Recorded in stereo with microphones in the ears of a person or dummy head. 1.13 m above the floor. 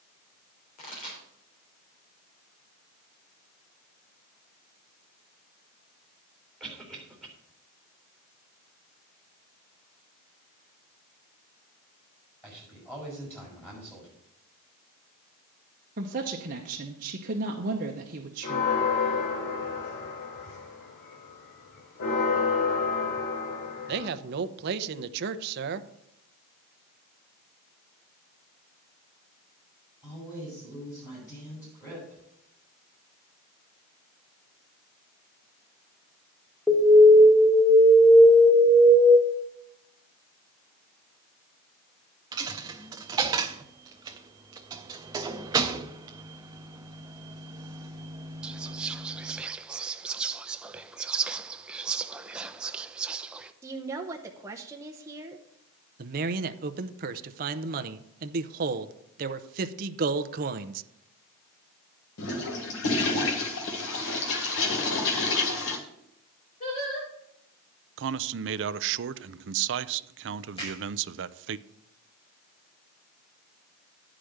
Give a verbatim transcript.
I should be always in time when I'm a soldier. From such a connection, she could not wonder that he would shrink. They have no place in the church, sir. Always lose my damned grip. Do you know what the question is here? The marionette opened the purse to find the money, and behold, there were fifty gold coins. Coniston made out a short and concise account of the events of that fateful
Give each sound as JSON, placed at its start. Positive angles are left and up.
{"t": 0.8, "sound": "a pop", "side_deg": 40, "distance_m": 3.5}
{"t": 6.6, "sound": "a cough", "side_deg": 5, "distance_m": 3.5}
{"t": 12.4, "sound": "a man speaking", "side_deg": 10, "distance_m": 6.5}
{"t": 16.0, "sound": "a woman speaking", "side_deg": -45, "distance_m": 1.0}
{"t": 18.4, "sound": "a bell", "side_deg": 55, "distance_m": 1.9}
{"t": 23.9, "sound": "a man speaking", "side_deg": -60, "distance_m": 0.7}
{"t": 30.0, "sound": "a woman speaking", "side_deg": 20, "distance_m": 7.5}
{"t": 36.7, "sound": "an alarm", "side_deg": 10, "distance_m": 2.0}
{"t": 42.3, "sound": "a dropped coin", "side_deg": -15, "distance_m": 0.6}
{"t": 48.4, "sound": "whispering", "side_deg": -5, "distance_m": 0.6}
{"t": 53.6, "sound": "a woman speaking", "side_deg": -20, "distance_m": 0.8}
{"t": 56.0, "sound": "a man speaking", "side_deg": -45, "distance_m": 0.7}
{"t": 62.2, "sound": "a toilet flushing", "side_deg": 70, "distance_m": 1.9}
{"t": 66.6, "sound": "singing", "side_deg": 40, "distance_m": 6.5}
{"t": 68.0, "sound": "a man speaking", "side_deg": -65, "distance_m": 0.5}
{"t": 70.6, "sound": "a finger snap", "side_deg": 30, "distance_m": 5.5}